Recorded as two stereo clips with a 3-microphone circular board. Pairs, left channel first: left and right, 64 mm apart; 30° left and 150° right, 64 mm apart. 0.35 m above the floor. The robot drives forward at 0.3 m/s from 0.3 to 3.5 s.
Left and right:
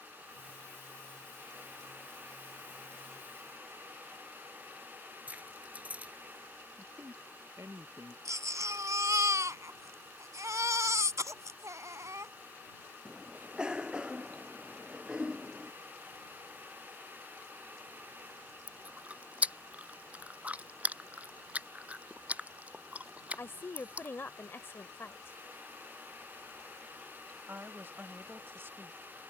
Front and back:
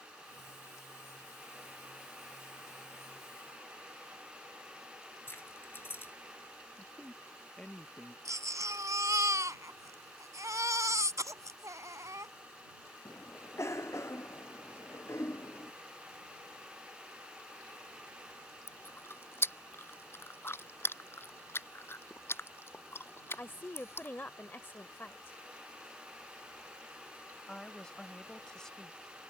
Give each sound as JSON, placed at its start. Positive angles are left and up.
{"t": 5.3, "sound": "keys jangling", "azimuth_deg": -25}
{"t": 6.8, "sound": "a man speaking", "azimuth_deg": -55}
{"t": 8.2, "sound": "a baby crying", "azimuth_deg": -120}
{"t": 13.1, "sound": "a cough", "azimuth_deg": -15}
{"t": 18.7, "sound": "chewing", "azimuth_deg": -20}
{"t": 23.4, "sound": "a woman speaking", "azimuth_deg": 65}
{"t": 27.5, "sound": "a woman speaking", "azimuth_deg": -50}